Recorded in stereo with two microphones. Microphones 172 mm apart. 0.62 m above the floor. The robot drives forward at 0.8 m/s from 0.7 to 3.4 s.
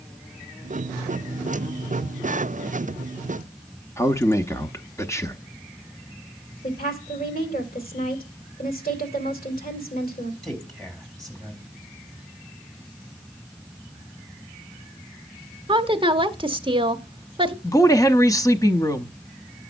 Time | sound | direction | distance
4.0 | a man speaking | 15° left (ahead or behind) | 0.6 m
6.6 | a woman speaking | 55° left (ahead or behind) | 2.5 m
10.4 | a man speaking | 5° left (ahead or behind) | 3.5 m
15.7 | a woman speaking | 30° right (ahead or behind) | 0.8 m
17.6 | a woman speaking | 20° left (ahead or behind) | 0.7 m